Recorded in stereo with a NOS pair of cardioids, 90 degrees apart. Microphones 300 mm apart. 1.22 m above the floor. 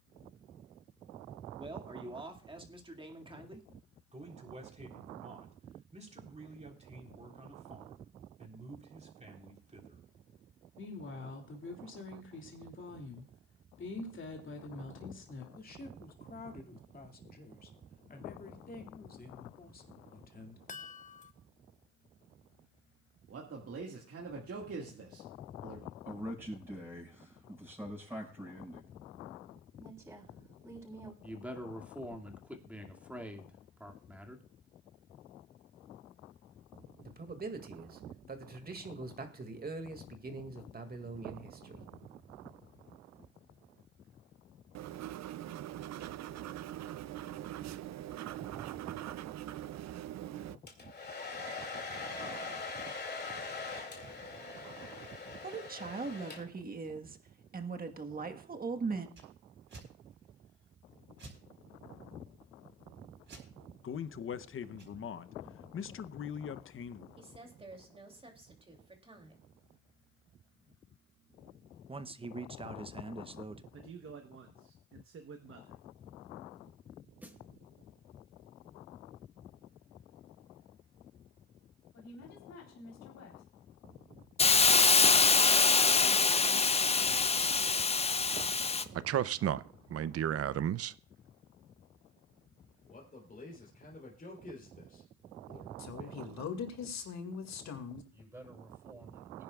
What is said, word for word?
Well, are you off? Asked Mister Damon kindly. Going to West Haven, Vermont, Mister Greeley obtained work on a farm and moved his family thither. Meanwhile, the rivers are increasing in volume. Being fed by the melting snow, the ship was crowded with passengers, and everything was in the bosun attendant. What the blazes kind of a joke is this? A wretched day with a satisfactory ending. Mitya, lead me up. You better reform and quit being afraid, Park mattered. The probability is that the tradition goes back to the earliest beginnings of Babylonian history. Child lover he is, and what a delightful old man. Going to West Haven, Vermont, Mister Greeley obtained... He says there is no substitute for time. Once he reached out his hand as though to... But you go at once, and sit with Mother. Well, he met his match in Mister West. I trust not, my dear Adams. What the blazes kind of a joke is this? So he loaded his sling with stones. You better reform and quit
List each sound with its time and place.
1.6 s a man speaking: 15° right, 2 m
4.1 s a man speaking: 20° right, 4 m
10.8 s a woman speaking: 40° left, 2.5 m
15.6 s a woman speaking: 30° left, 2.5 m
20.7 s a chime: 25° left, 0.7 m
23.3 s a man speaking: 50° right, 2 m
26.1 s a man speaking: 5° right, 5.5 m
29.8 s a woman speaking: 10° right, 6.5 m
31.2 s a man speaking: 5° right, 2 m
37.0 s a man speaking: 30° right, 2 m
44.8 s writing: 65° right, 0.5 m
50.7 s a hair dryer: 35° left, 2.5 m
55.4 s a woman speaking: 30° right, 1.4 m
59.2 s a whoosh: 40° right, 4.5 m
63.8 s a man speaking: 45° left, 0.8 m
67.2 s a woman speaking: 20° right, 3 m
71.9 s a man speaking: 20° right, 0.7 m
73.7 s a man speaking: 45° right, 1.1 m
77.2 s a snare drum: 5° right, 1.5 m
81.9 s a woman speaking: 60° left, 4 m
84.4 s a hiss: 20° left, 0.6 m
89.0 s a man speaking: 50° right, 0.6 m
92.9 s a man speaking: 30° left, 3.5 m
95.8 s a woman speaking: 65° left, 2 m
98.1 s a man speaking: 10° right, 6.5 m